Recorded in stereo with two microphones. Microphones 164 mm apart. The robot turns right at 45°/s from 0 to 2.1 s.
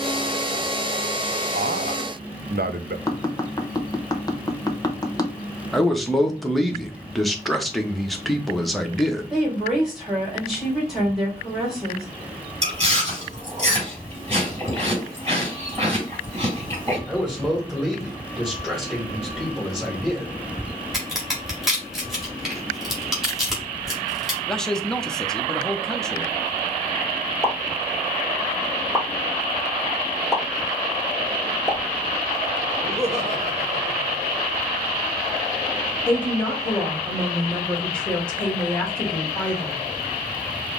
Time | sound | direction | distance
1.5 | a man speaking | 65° right (ahead or behind) | 0.5 m
3.1 | tapping | 25° left (ahead or behind) | 0.8 m
5.7 | a man speaking | centre (ahead or behind) | 0.8 m
9.3 | a woman speaking | centre (ahead or behind) | 2.5 m
12.6 | chewing | 15° left (ahead or behind) | 3.5 m
17.1 | a man speaking | centre (ahead or behind) | 3 m
20.9 | a crack | centre (ahead or behind) | 1.9 m
24.5 | a man speaking | 5° left (ahead or behind) | 0.5 m
27.4 | a pop | centre (ahead or behind) | 1.2 m
32.8 | laughter | 45° right (ahead or behind) | 1.1 m
36.1 | a woman speaking | 5° left (ahead or behind) | 1.5 m